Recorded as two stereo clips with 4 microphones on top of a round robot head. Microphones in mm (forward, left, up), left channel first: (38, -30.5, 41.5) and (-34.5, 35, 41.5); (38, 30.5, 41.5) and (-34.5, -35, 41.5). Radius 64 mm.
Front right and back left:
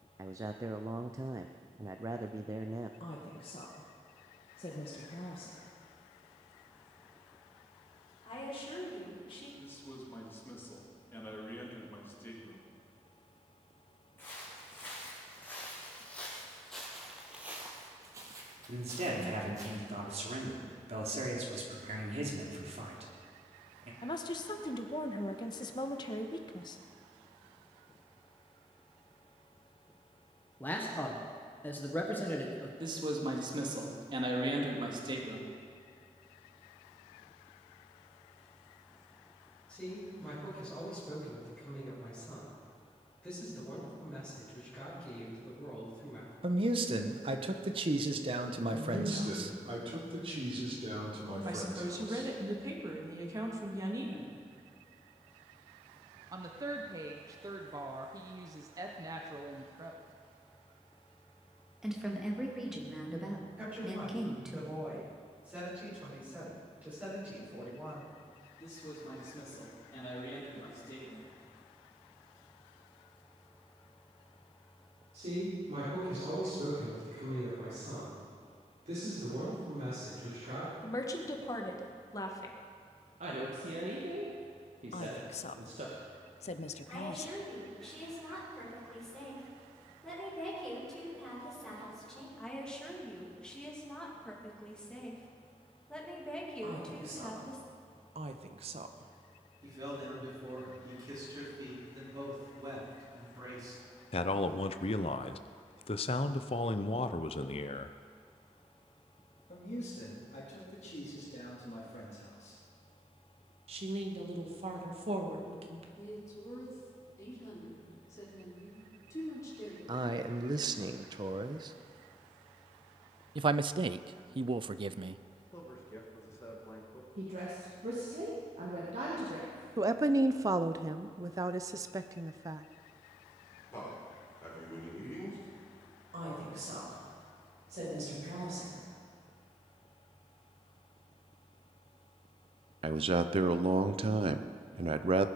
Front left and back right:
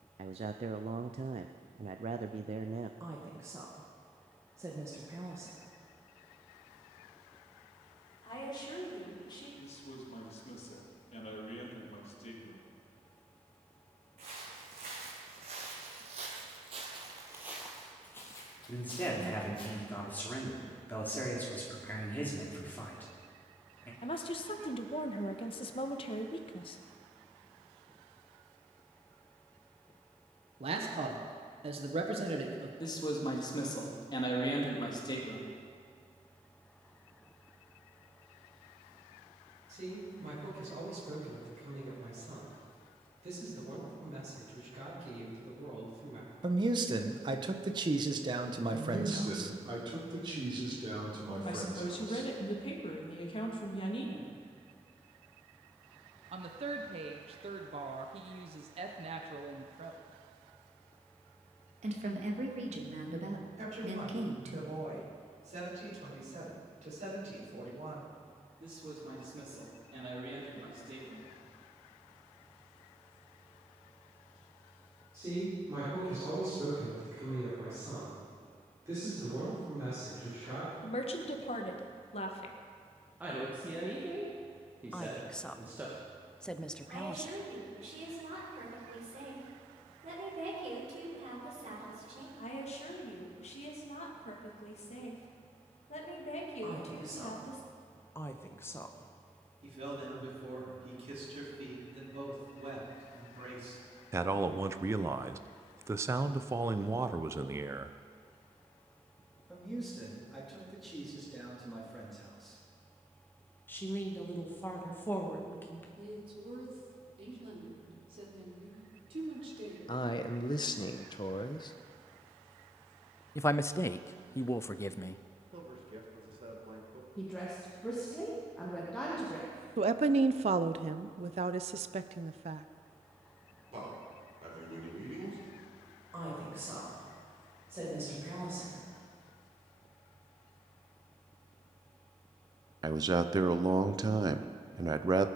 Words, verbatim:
I was out there a long time, and I'd rather be there now. I think so, said Mister Harrison. I assure you, she... This was my dismissal, and I re-entered my stateroom. Instead, having King thought of surrender, Belisarius was preparing his men for fight. I must do something to warn her against this momentary weakness. Last call, as the representative of... This was my dismissal, and I re-entered my stateroom. See, my book has always spoken of the coming of my son. This is the wonderful message which God gave to the world through my... From Euston, I took the cheeses down to my friend's house. Euston, I took the cheeses down to my I friend's house. I suppose you read it in the paper in the account from Yanina. On the third page, third bar, he uses F natural in prep. And from every region round about, then came to the boy, seventeen twenty-seven to seventeen forty-one. This was my dismissal, and I re-entered my statement. See, my book has always spoken of the coming of my son. This is the wonderful message which God... The merchant departed, laughing. I don't see anything, he said. I think so, said Mister Harrison. I assure you, she is not perfectly safe. Let me beg you to have the saddles changed. I assure you, she is not perfectly safe. Let me beg you I to have so. the... I think so. He fell down before her, he kissed her feet, then both wept and embraced. Had all at once realized the sound of falling water was in the air. From Euston, I took the cheeses down to my friend's house. She leaned a little farther forward, looking. It's worth eight hundred, said Henry. Too much danger. I am listening, Torres. If I mistake, he will forgive me. He dressed briskly and went down to break. So Eponine followed him without his suspecting the fact. Ah, have you any meetings? I think so, said Mister Harrison. I was out there a long time, and I'd rather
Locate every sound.
0.2 s a man speaking: 160° right, 0.5 m
3.0 s a woman speaking: 75° right, 1.6 m
8.2 s a woman speaking: 5° right, 3.5 m
9.6 s a man speaking: 30° left, 3 m
14.2 s footsteps: 110° right, 4.5 m; by 19.7 s 80° left, 3 m
18.7 s a man speaking: 115° left, 3 m
24.0 s a woman speaking: 5° left, 1.1 m
30.6 s a man speaking: 115° right, 1.4 m
32.8 s a man speaking: 95° left, 2 m
39.7 s a man speaking: 125° right, 6 m
46.4 s a man speaking: 175° left, 1.2 m
48.7 s a man speaking: 175° left, 4 m
51.5 s a woman speaking: 80° left, 2.5 m
56.3 s a woman speaking: 165° right, 0.9 m
61.8 s a woman speaking: 135° right, 2.5 m
63.6 s a woman speaking: 145° right, 6 m
68.6 s a man speaking: 100° right, 4.5 m
75.1 s a man speaking: 160° left, 5.5 m
80.8 s a woman speaking: 15° left, 1.6 m
83.2 s a woman speaking: 150° left, 1.9 m
84.9 s a woman speaking: 40° right, 0.8 m
86.9 s a woman speaking: 130° right, 7 m
92.4 s a woman speaking: 40° left, 2.5 m
96.6 s a woman speaking: 165° left, 7 m
98.2 s a woman speaking: 110° left, 1.0 m
99.6 s a man speaking: 165° right, 5 m
104.1 s a man speaking: 75° right, 0.7 m
109.5 s a man speaking: 45° right, 3.5 m
113.7 s a woman speaking: 115° left, 2 m
116.0 s a woman speaking: 105° right, 4 m
119.9 s a man speaking: 90° left, 0.7 m
123.3 s a man speaking: 105° left, 0.5 m
125.5 s a man speaking: 105° right, 2 m
127.2 s a woman speaking: 125° left, 2 m
129.8 s a woman speaking: 160° right, 0.6 m
133.7 s a man speaking: 110° right, 5.5 m
136.1 s a woman speaking: 155° left, 6 m
142.8 s a man speaking: 170° left, 0.7 m